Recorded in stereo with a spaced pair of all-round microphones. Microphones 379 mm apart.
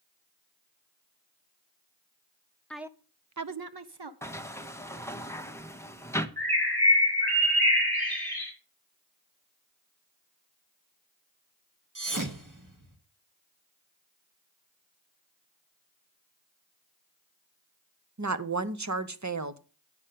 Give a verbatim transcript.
I... I was not myself. Not one charge failed.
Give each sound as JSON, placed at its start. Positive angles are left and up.
{"t": 2.7, "sound": "a woman speaking", "side_deg": 5, "distance_m": 0.7}
{"t": 4.2, "sound": "a sliding door", "side_deg": 5, "distance_m": 0.8}
{"t": 6.4, "sound": "a bird", "side_deg": -65, "distance_m": 3.0}
{"t": 11.9, "sound": "a thud", "side_deg": -50, "distance_m": 1.5}
{"t": 18.2, "sound": "a woman speaking", "side_deg": -45, "distance_m": 0.7}